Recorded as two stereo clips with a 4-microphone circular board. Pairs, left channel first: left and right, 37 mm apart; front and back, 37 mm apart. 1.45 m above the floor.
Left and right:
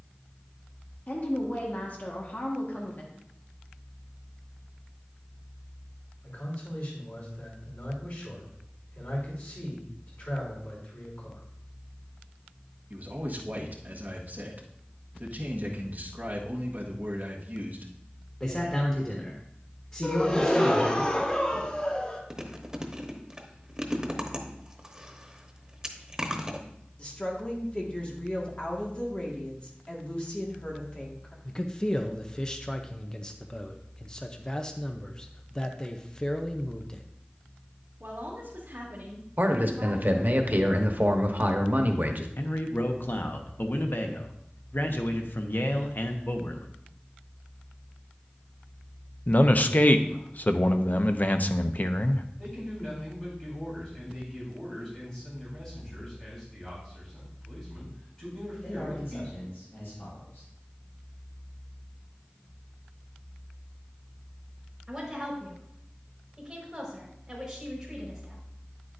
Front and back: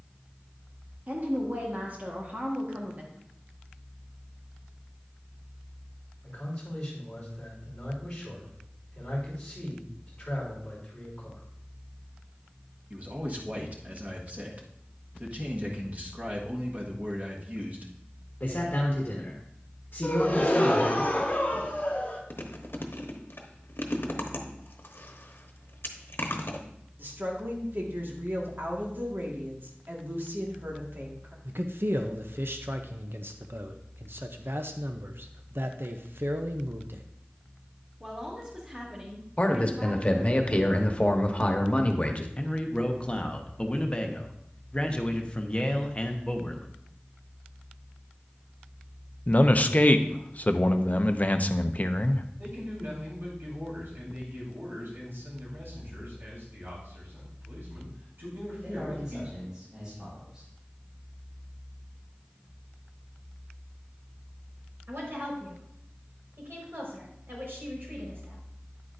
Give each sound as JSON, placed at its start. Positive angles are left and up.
{"t": 1.1, "sound": "a woman speaking", "azimuth_deg": 135, "distance_m": 1.4}
{"t": 6.2, "sound": "a man speaking", "azimuth_deg": 75, "distance_m": 4.5}
{"t": 12.9, "sound": "a man speaking", "azimuth_deg": -130, "distance_m": 1.6}
{"t": 18.4, "sound": "a man speaking", "azimuth_deg": 30, "distance_m": 1.5}
{"t": 20.0, "sound": "a gasp", "azimuth_deg": 30, "distance_m": 2.0}
{"t": 22.3, "sound": "chewing", "azimuth_deg": -20, "distance_m": 1.0}
{"t": 27.0, "sound": "a woman speaking", "azimuth_deg": 150, "distance_m": 1.8}
{"t": 31.4, "sound": "a man speaking", "azimuth_deg": 160, "distance_m": 0.6}
{"t": 38.0, "sound": "a woman speaking", "azimuth_deg": -120, "distance_m": 2.5}
{"t": 39.4, "sound": "a man speaking", "azimuth_deg": -55, "distance_m": 1.0}
{"t": 42.4, "sound": "a man speaking", "azimuth_deg": 65, "distance_m": 1.0}
{"t": 49.3, "sound": "a man speaking", "azimuth_deg": 50, "distance_m": 0.7}
{"t": 52.4, "sound": "a man speaking", "azimuth_deg": 165, "distance_m": 4.0}
{"t": 58.6, "sound": "a man speaking", "azimuth_deg": 105, "distance_m": 5.5}
{"t": 64.9, "sound": "a woman speaking", "azimuth_deg": -165, "distance_m": 4.5}